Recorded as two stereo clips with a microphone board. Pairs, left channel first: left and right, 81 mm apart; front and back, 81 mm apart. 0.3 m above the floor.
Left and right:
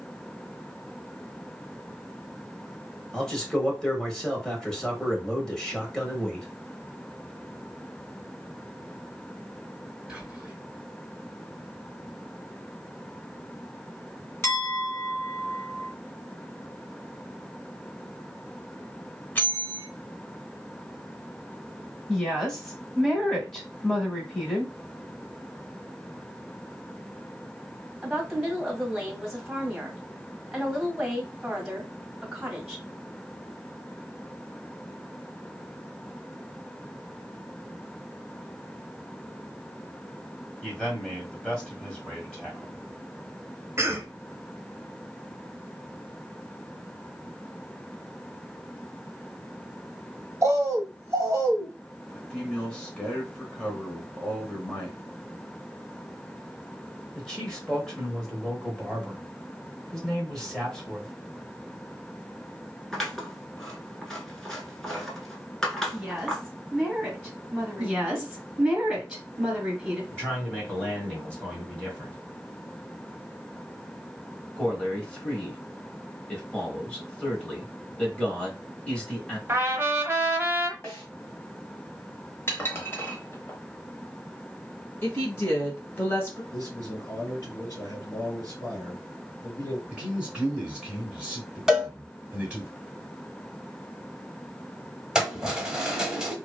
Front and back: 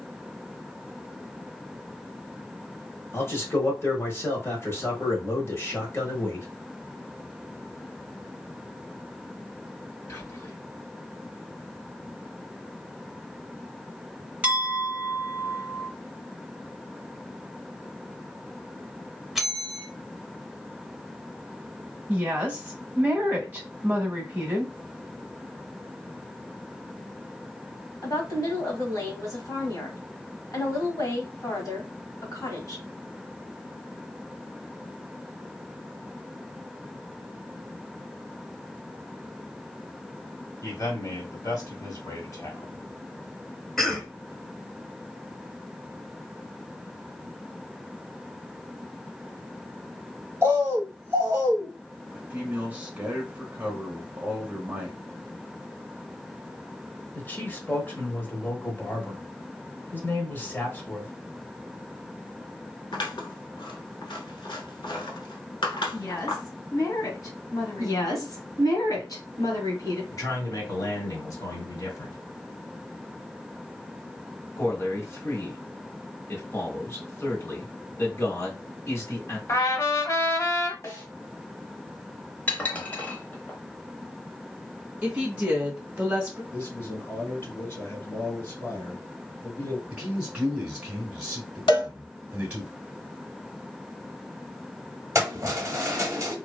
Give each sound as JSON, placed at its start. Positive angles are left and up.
{"t": 3.1, "sound": "a man speaking", "azimuth_deg": 15, "distance_m": 1.0}
{"t": 10.1, "sound": "whispering", "azimuth_deg": -10, "distance_m": 2.0}
{"t": 14.4, "sound": "a clink", "azimuth_deg": 120, "distance_m": 1.0}
{"t": 19.4, "sound": "a bell", "azimuth_deg": 100, "distance_m": 0.7}
{"t": 22.1, "sound": "a woman speaking", "azimuth_deg": 160, "distance_m": 1.0}
{"t": 28.0, "sound": "a woman speaking", "azimuth_deg": 0, "distance_m": 1.5}
{"t": 40.6, "sound": "a man speaking", "azimuth_deg": 10, "distance_m": 1.8}
{"t": 43.8, "sound": "a cough", "azimuth_deg": -85, "distance_m": 1.1}
{"t": 50.4, "sound": "a bird", "azimuth_deg": -135, "distance_m": 0.9}
{"t": 52.1, "sound": "a man speaking", "azimuth_deg": 145, "distance_m": 0.9}
{"t": 57.1, "sound": "a man speaking", "azimuth_deg": 20, "distance_m": 0.9}
{"t": 62.9, "sound": "scissors", "azimuth_deg": 5, "distance_m": 0.8}
{"t": 65.9, "sound": "a woman speaking", "azimuth_deg": 0, "distance_m": 1.9}
{"t": 67.8, "sound": "a woman speaking", "azimuth_deg": -5, "distance_m": 1.5}
{"t": 70.1, "sound": "a man speaking", "azimuth_deg": 20, "distance_m": 1.8}
{"t": 74.6, "sound": "a man speaking", "azimuth_deg": 20, "distance_m": 1.2}
{"t": 79.5, "sound": "a trumpet", "azimuth_deg": -35, "distance_m": 0.7}
{"t": 80.8, "sound": "a snare drum", "azimuth_deg": 40, "distance_m": 2.0}
{"t": 82.5, "sound": "dishes clattering", "azimuth_deg": 55, "distance_m": 0.8}
{"t": 85.0, "sound": "a woman speaking", "azimuth_deg": 120, "distance_m": 1.6}
{"t": 86.5, "sound": "a man speaking", "azimuth_deg": 50, "distance_m": 1.8}
{"t": 89.9, "sound": "a man speaking", "azimuth_deg": -150, "distance_m": 1.0}
{"t": 91.7, "sound": "a cowbell", "azimuth_deg": -10, "distance_m": 0.6}
{"t": 95.2, "sound": "keys jangling", "azimuth_deg": -165, "distance_m": 0.9}